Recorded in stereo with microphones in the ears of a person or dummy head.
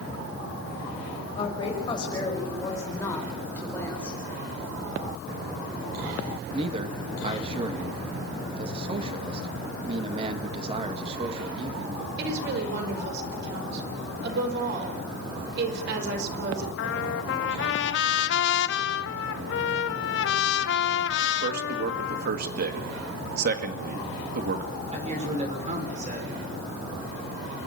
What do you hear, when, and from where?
1.4 s a woman speaking: 25° left (ahead or behind), 6 m; by 4.2 s 5° left (ahead or behind), 4.5 m
6.5 s a man speaking: 30° right (ahead or behind), 2.5 m
12.2 s a woman speaking: 60° right (ahead or behind), 5.5 m
16.8 s a trumpet: 70° left (ahead or behind), 1.4 m
21.4 s a man speaking: 50° right (ahead or behind), 2 m
24.9 s a man speaking: 35° right (ahead or behind), 6 m